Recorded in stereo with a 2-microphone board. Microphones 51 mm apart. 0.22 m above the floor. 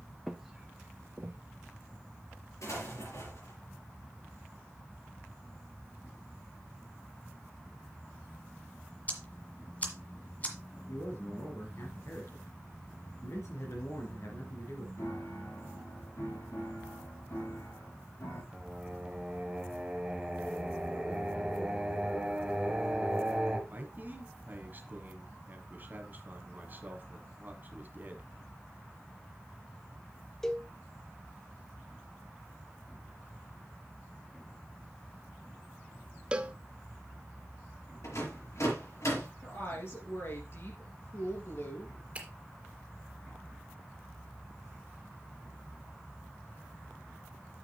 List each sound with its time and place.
0.3 s footsteps: 5° left (ahead or behind), 1.7 m; by 1.4 s 55° right (ahead or behind), 1.6 m
2.6 s an explosion: 75° left (ahead or behind), 5 m
9.1 s ticking: 30° left (ahead or behind), 1.6 m
10.9 s a man speaking: 70° left (ahead or behind), 4 m
15.0 s a piano: 70° left (ahead or behind), 5 m
18.5 s singing: 20° right (ahead or behind), 1.3 m
23.7 s a man speaking: 40° right (ahead or behind), 1.8 m
30.4 s a cowbell: 10° left (ahead or behind), 0.8 m
36.3 s a cowbell: 25° right (ahead or behind), 0.6 m
38.0 s a rattle: 65° left (ahead or behind), 5.5 m
39.4 s a woman speaking: 55° left (ahead or behind), 4 m
42.1 s a finger snap: 30° right (ahead or behind), 3 m